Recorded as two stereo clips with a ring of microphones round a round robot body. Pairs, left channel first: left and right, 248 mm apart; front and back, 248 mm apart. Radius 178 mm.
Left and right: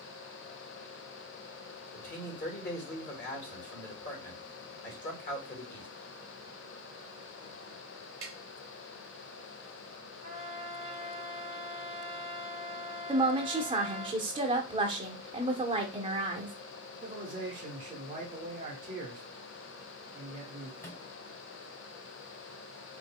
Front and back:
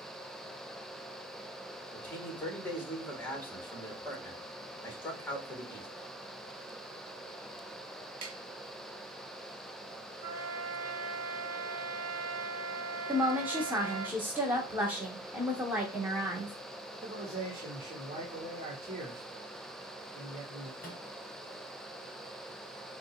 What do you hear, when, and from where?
1.9 s a man speaking: 80° left, 1.7 m
8.2 s tapping: 140° right, 0.6 m
10.2 s a trumpet: 155° left, 1.1 m
13.1 s a woman speaking: 110° right, 0.8 m
17.0 s a man speaking: 150° right, 1.3 m
20.8 s a microwave: 45° left, 1.3 m